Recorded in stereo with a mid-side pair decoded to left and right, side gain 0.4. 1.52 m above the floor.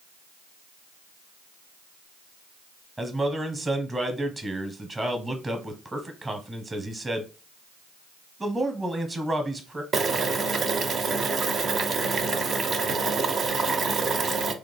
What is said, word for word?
As mother and son dried their tears, the child looked up with perfect confidence as he said, "The Lord will answer Robbie's prayer."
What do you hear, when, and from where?
3.0 s a man speaking: 20° right, 0.9 m
9.9 s boiling: 55° right, 0.7 m